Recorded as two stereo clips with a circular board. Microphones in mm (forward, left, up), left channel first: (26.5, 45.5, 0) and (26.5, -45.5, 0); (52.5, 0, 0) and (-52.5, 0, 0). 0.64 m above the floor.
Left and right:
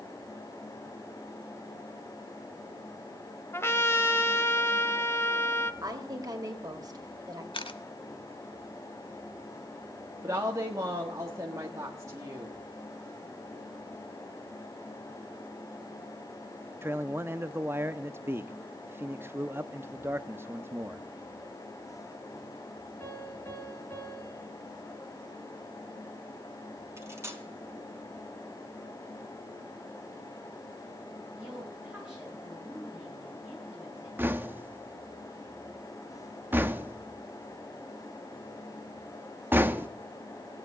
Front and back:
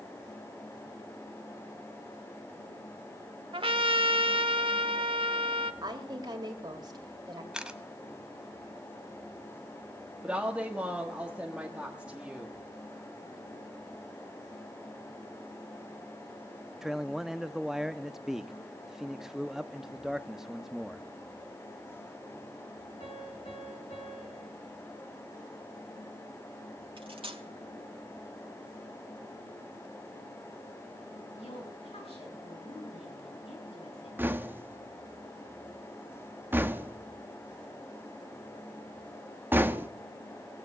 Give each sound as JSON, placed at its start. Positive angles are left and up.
{"t": 3.5, "sound": "a trumpet", "azimuth_deg": 150, "distance_m": 0.9}
{"t": 5.8, "sound": "a woman speaking", "azimuth_deg": -135, "distance_m": 2.5}
{"t": 7.5, "sound": "a camera shutter", "azimuth_deg": 95, "distance_m": 0.9}
{"t": 10.2, "sound": "a woman speaking", "azimuth_deg": -110, "distance_m": 1.4}
{"t": 16.8, "sound": "a man speaking", "azimuth_deg": -100, "distance_m": 0.5}
{"t": 23.0, "sound": "a piano", "azimuth_deg": 25, "distance_m": 7.5}
{"t": 27.0, "sound": "cutlery clinking", "azimuth_deg": -150, "distance_m": 1.6}
{"t": 31.4, "sound": "a woman speaking", "azimuth_deg": -10, "distance_m": 9.5}
{"t": 34.2, "sound": "knocking", "azimuth_deg": -135, "distance_m": 0.8}